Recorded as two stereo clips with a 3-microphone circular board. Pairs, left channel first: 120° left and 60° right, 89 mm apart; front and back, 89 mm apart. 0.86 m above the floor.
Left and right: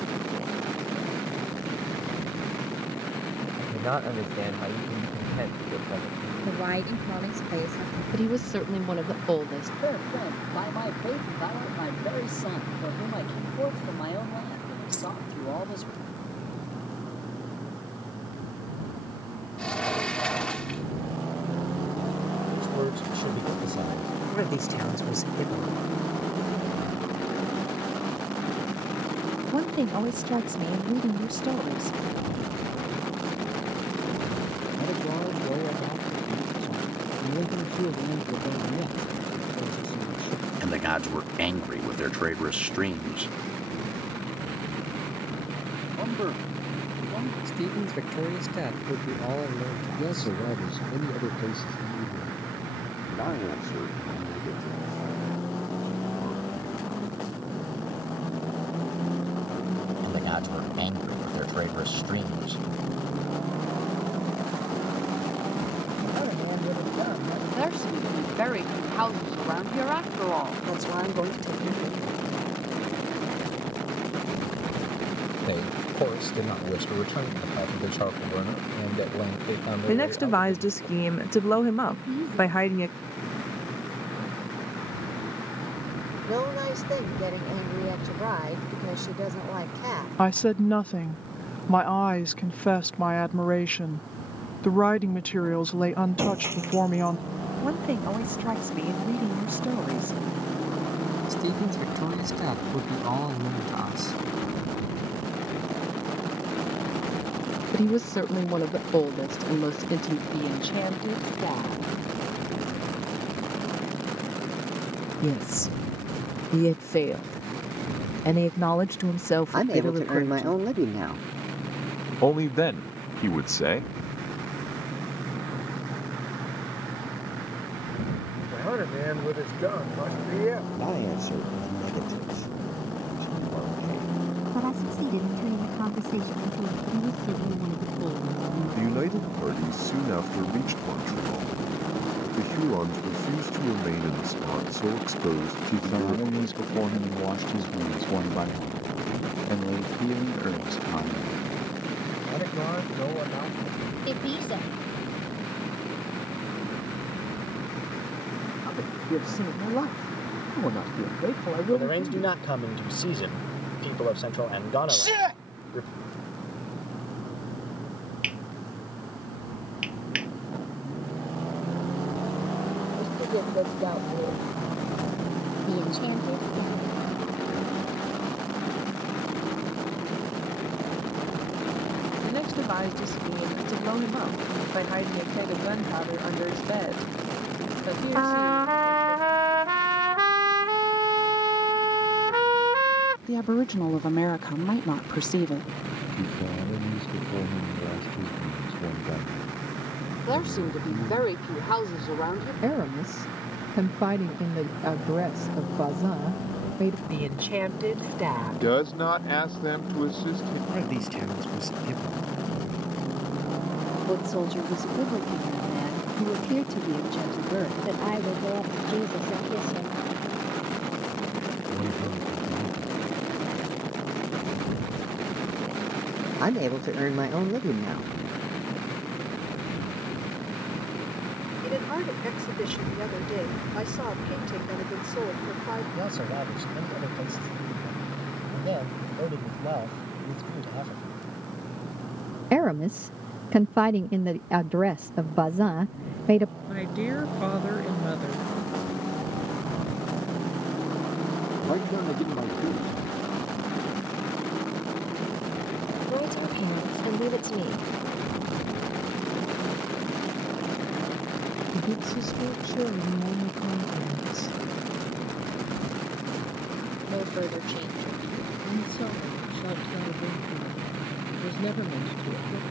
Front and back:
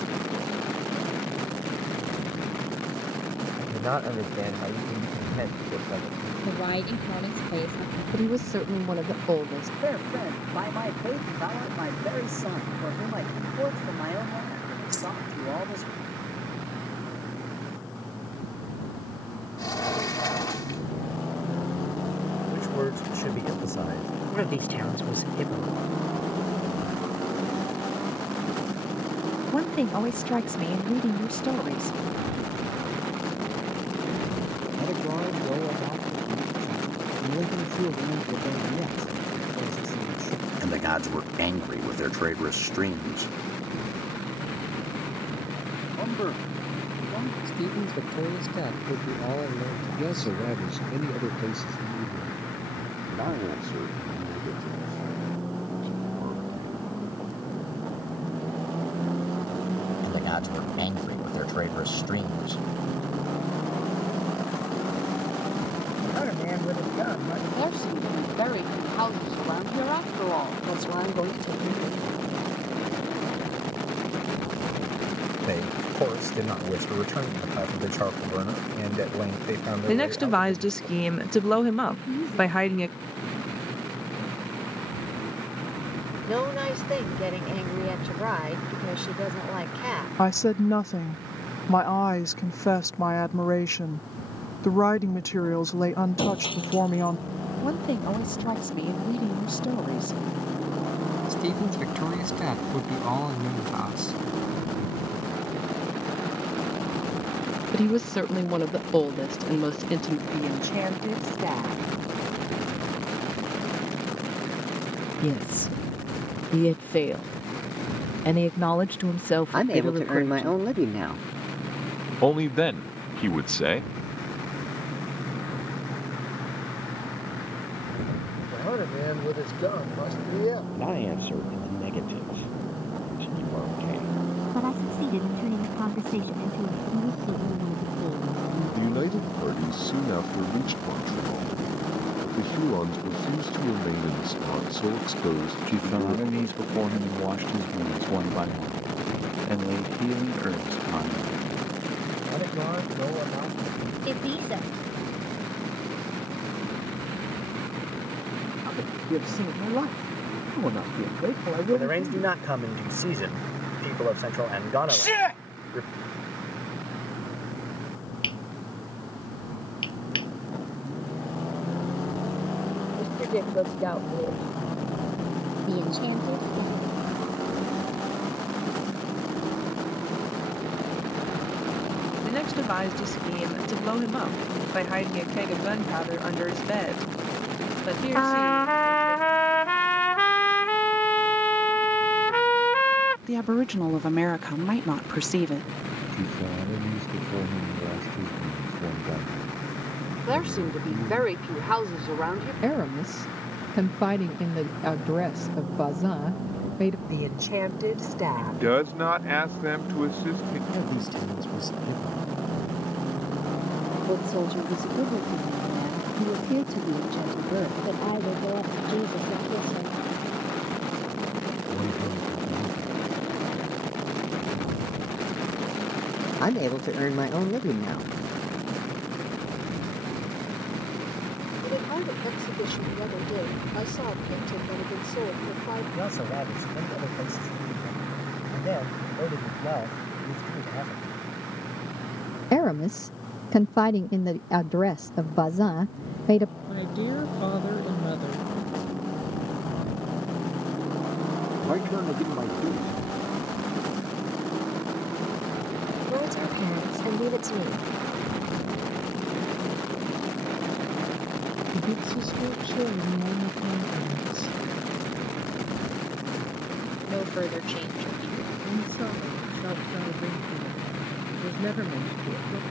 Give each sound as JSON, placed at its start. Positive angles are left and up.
{"t": 3.6, "sound": "a man speaking", "azimuth_deg": -120}
{"t": 6.5, "sound": "a woman speaking", "azimuth_deg": -5}
{"t": 8.1, "sound": "a woman speaking", "azimuth_deg": -145}
{"t": 9.8, "sound": "a man speaking", "azimuth_deg": 125}
{"t": 14.9, "sound": "a dropped coin", "azimuth_deg": -135}
{"t": 19.6, "sound": "a sliding door", "azimuth_deg": 45}
{"t": 22.5, "sound": "a man speaking", "azimuth_deg": -60}
{"t": 24.3, "sound": "a man speaking", "azimuth_deg": 70}
{"t": 29.5, "sound": "a woman speaking", "azimuth_deg": -75}
{"t": 34.8, "sound": "a man speaking", "azimuth_deg": 120}
{"t": 40.6, "sound": "a man speaking", "azimuth_deg": -135}
{"t": 45.9, "sound": "a man speaking", "azimuth_deg": -30}
{"t": 47.5, "sound": "a man speaking", "azimuth_deg": 30}
{"t": 50.0, "sound": "a man speaking", "azimuth_deg": 95}
{"t": 53.1, "sound": "a man speaking", "azimuth_deg": 170}
{"t": 60.0, "sound": "a man speaking", "azimuth_deg": -35}
{"t": 66.0, "sound": "a man speaking", "azimuth_deg": -65}
{"t": 67.5, "sound": "a woman speaking", "azimuth_deg": 20}
{"t": 70.7, "sound": "a man speaking", "azimuth_deg": -15}
{"t": 75.5, "sound": "a man speaking", "azimuth_deg": 125}
{"t": 79.9, "sound": "a woman speaking", "azimuth_deg": 80}
{"t": 81.9, "sound": "a woman speaking", "azimuth_deg": -55}
{"t": 86.3, "sound": "a woman speaking", "azimuth_deg": -105}
{"t": 90.2, "sound": "a woman speaking", "azimuth_deg": 50}
{"t": 96.2, "sound": "breaking glass", "azimuth_deg": 0}
{"t": 97.6, "sound": "a woman speaking", "azimuth_deg": 10}
{"t": 101.3, "sound": "a man speaking", "azimuth_deg": -100}
{"t": 107.7, "sound": "a woman speaking", "azimuth_deg": 85}
{"t": 110.3, "sound": "a woman speaking", "azimuth_deg": 125}
{"t": 115.2, "sound": "a woman speaking", "azimuth_deg": 65}
{"t": 119.5, "sound": "a man speaking", "azimuth_deg": -105}
{"t": 122.2, "sound": "a man speaking", "azimuth_deg": 75}
{"t": 128.5, "sound": "a man speaking", "azimuth_deg": 5}
{"t": 130.8, "sound": "a man speaking", "azimuth_deg": 70}
{"t": 134.5, "sound": "a woman speaking", "azimuth_deg": -115}
{"t": 136.9, "sound": "a woman speaking", "azimuth_deg": -145}
{"t": 138.8, "sound": "a man speaking", "azimuth_deg": -10}
{"t": 145.7, "sound": "a man speaking", "azimuth_deg": 125}
{"t": 152.3, "sound": "a man speaking", "azimuth_deg": 160}
{"t": 154.1, "sound": "a woman speaking", "azimuth_deg": 110}
{"t": 158.7, "sound": "a man speaking", "azimuth_deg": 150}
{"t": 161.7, "sound": "a man speaking", "azimuth_deg": 120}
{"t": 164.9, "sound": "a shout", "azimuth_deg": -65}
{"t": 168.2, "sound": "cutlery clinking", "azimuth_deg": 20}
{"t": 173.0, "sound": "a woman speaking", "azimuth_deg": -75}
{"t": 175.6, "sound": "a woman speaking", "azimuth_deg": 150}
{"t": 182.2, "sound": "a woman speaking", "azimuth_deg": -90}
{"t": 188.2, "sound": "a trumpet", "azimuth_deg": -65}
{"t": 193.3, "sound": "a woman speaking", "azimuth_deg": 90}
{"t": 196.1, "sound": "a man speaking", "azimuth_deg": 125}
{"t": 200.3, "sound": "a woman speaking", "azimuth_deg": 105}
{"t": 202.6, "sound": "a woman speaking", "azimuth_deg": -90}
{"t": 207.1, "sound": "a woman speaking", "azimuth_deg": -130}
{"t": 208.4, "sound": "a man speaking", "azimuth_deg": 120}
{"t": 210.7, "sound": "a man speaking", "azimuth_deg": 35}
{"t": 213.9, "sound": "a woman speaking", "azimuth_deg": -150}
{"t": 217.8, "sound": "a woman speaking", "azimuth_deg": 20}
{"t": 221.7, "sound": "a man speaking", "azimuth_deg": -35}
{"t": 226.4, "sound": "a man speaking", "azimuth_deg": -25}
{"t": 231.6, "sound": "a woman speaking", "azimuth_deg": 20}
{"t": 235.9, "sound": "a man speaking", "azimuth_deg": -60}
{"t": 242.5, "sound": "a woman speaking", "azimuth_deg": 5}
{"t": 246.7, "sound": "a woman speaking", "azimuth_deg": 20}
{"t": 251.6, "sound": "a man speaking", "azimuth_deg": 115}
{"t": 256.1, "sound": "a woman speaking", "azimuth_deg": 135}
{"t": 261.7, "sound": "a woman speaking", "azimuth_deg": 165}
{"t": 267.1, "sound": "a woman speaking", "azimuth_deg": -80}
{"t": 268.6, "sound": "a woman speaking", "azimuth_deg": 115}